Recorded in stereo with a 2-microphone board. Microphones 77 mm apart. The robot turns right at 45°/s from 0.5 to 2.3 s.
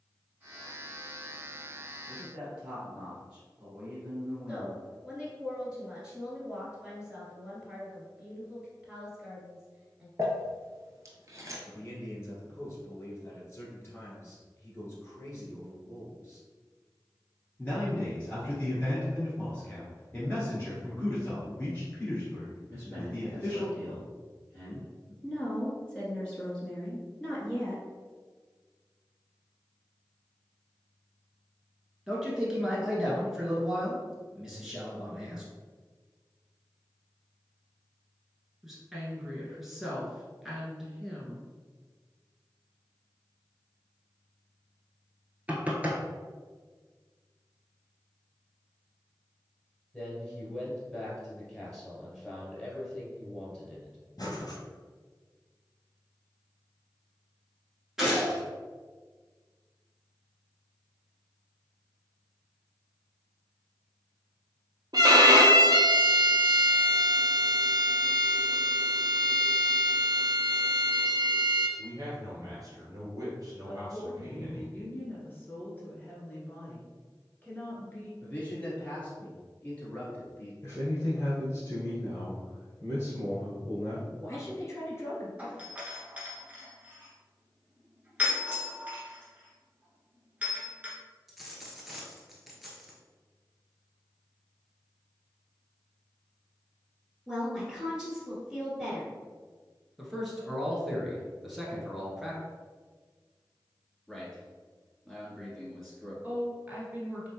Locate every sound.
2.1 s a man speaking: 20° right (ahead or behind), 1.7 m; by 4.8 s 15° right (ahead or behind), 1.7 m
4.5 s a woman speaking: 10° right (ahead or behind), 1.5 m
10.2 s crumpling: 45° right (ahead or behind), 0.9 m
11.7 s a man speaking: 35° left (ahead or behind), 1.3 m
17.6 s a man speaking: 20° left (ahead or behind), 1.7 m
22.7 s a man speaking: 25° left (ahead or behind), 1.9 m
25.2 s a woman speaking: 10° left (ahead or behind), 1.1 m
32.1 s a man speaking: 5° right (ahead or behind), 1.3 m
38.6 s a woman speaking: 5° right (ahead or behind), 1.1 m
45.5 s knocking: 20° right (ahead or behind), 1.0 m
49.9 s a man speaking: 15° left (ahead or behind), 1.5 m
54.2 s breathing: 55° left (ahead or behind), 1.2 m
58.0 s a gunshot: 5° right (ahead or behind), 1.8 m
64.9 s a violin: 60° right (ahead or behind), 0.7 m
71.8 s a man speaking: 45° right (ahead or behind), 1.9 m
73.7 s a woman speaking: 25° left (ahead or behind), 1.3 m
78.2 s a man speaking: 20° left (ahead or behind), 1.5 m
80.6 s a man speaking: 35° left (ahead or behind), 1.8 m
84.1 s a man speaking: 35° left (ahead or behind), 1.7 m
85.4 s a doorbell: 15° right (ahead or behind), 1.7 m
91.3 s a dropped coin: centre (ahead or behind), 0.9 m
97.3 s a woman speaking: centre (ahead or behind), 1.4 m
100.0 s a man speaking: centre (ahead or behind), 1.2 m
104.1 s a man speaking: 5° left (ahead or behind), 1.3 m
106.2 s a woman speaking: 20° right (ahead or behind), 1.4 m